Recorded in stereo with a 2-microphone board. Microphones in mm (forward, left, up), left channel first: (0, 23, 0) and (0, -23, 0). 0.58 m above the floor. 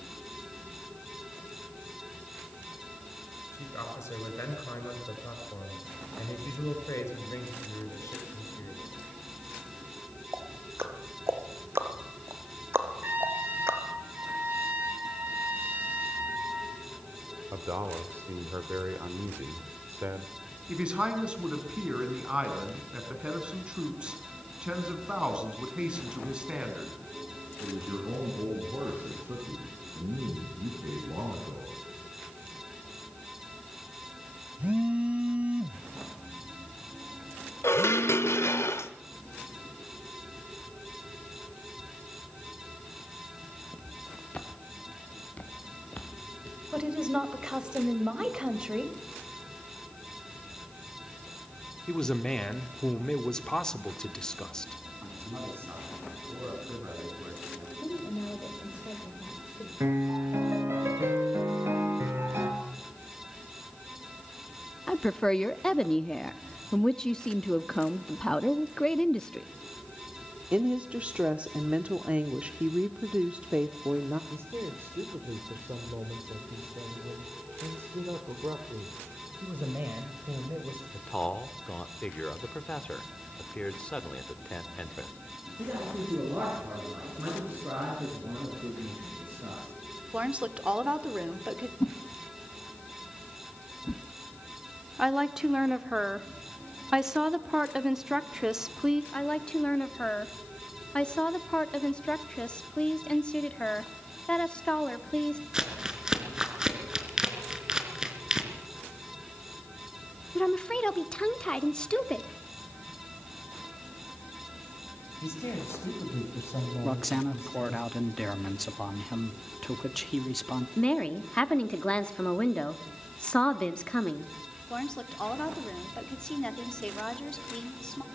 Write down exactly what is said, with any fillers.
Chief Officer would then climb onto the platform, and his usual phrase would ring through the ship's interior. Abdallah, seeing her very uneasy, said, "If His Highness would appear in the island at the head of some troops, tens of thousands would hasten to his standard." "It was your own old horse that took you. The means you paid long ago." "But it is not the custom in my country." He was a man whom it was possible to disgust. "I prefer your ebony hair, from which you seem to have combed the powder with great industry." In his distress and mental anguish, he reproduced faithfully not. He stared stupidly for some moments at these things, and stood up abruptly. He was a man whom it was... The tall, gaunt figure of the professor appeared suddenly at the tent entrance. His attitude to a large part of life might be described as one of good-natured disgust. Florence looked all about the room, but could... "I like to learn of her. I saw the part of instructress, please. I like to learn of her. I saw the part of instructress pleased and suited her. That of scholar pleased." "But I'm afraid I'll be tongue-tied and stupid." He stared stupidly for some moments. Roxana poured out endearments upon him, to which he responded. Mary, happening to glance from a window, saw Bibbs coming. Florence looked all about the room, but could see nothing save Roger's clean, small...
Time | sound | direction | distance
3.5 | a man speaking | 75° left (ahead or behind) | 7.5 m
10.3 | ticking | 60° right (ahead or behind) | 2 m
13.0 | a trumpet | 45° right (ahead or behind) | 4.5 m
17.5 | a man speaking | 55° right (ahead or behind) | 1.4 m
20.7 | a man speaking | 20° right (ahead or behind) | 4.5 m
27.6 | a man speaking | 50° right (ahead or behind) | 5.5 m
34.6 | a phone buzzing | 30° right (ahead or behind) | 0.8 m
37.6 | dishes clattering | 65° left (ahead or behind) | 1.3 m
43.7 | footsteps | 20° left (ahead or behind) | 3 m
46.7 | a woman speaking | 20° right (ahead or behind) | 2.5 m
51.9 | a man speaking | 15° left (ahead or behind) | 1.7 m
55.0 | a man speaking | 55° right (ahead or behind) | 7.5 m
57.8 | a woman speaking | 45° left (ahead or behind) | 3 m
59.8 | a piano | 65° right (ahead or behind) | 4 m
64.9 | a woman speaking | 15° left (ahead or behind) | 0.6 m
70.5 | a woman speaking | 25° right (ahead or behind) | 1.0 m
74.3 | a man speaking | 60° right (ahead or behind) | 1.9 m
79.4 | a man speaking | 40° right (ahead or behind) | 2.5 m
80.9 | a man speaking | 25° left (ahead or behind) | 1.3 m
85.6 | a man speaking | 45° right (ahead or behind) | 8 m
90.1 | a woman speaking | 25° right (ahead or behind) | 1.6 m
91.8 | a whoosh | 50° left (ahead or behind) | 1.7 m
95.0 | a woman speaking | 10° right (ahead or behind) | 1.1 m
99.1 | a woman speaking | 20° left (ahead or behind) | 1.2 m
105.5 | crumpling | 15° right (ahead or behind) | 3.5 m
110.3 | a woman speaking | 20° left (ahead or behind) | 1.1 m
115.2 | a man speaking | 70° left (ahead or behind) | 4.5 m
116.8 | a man speaking | 5° left (ahead or behind) | 1.0 m
120.8 | a woman speaking | 25° left (ahead or behind) | 1.3 m
124.7 | a woman speaking | 15° left (ahead or behind) | 1.6 m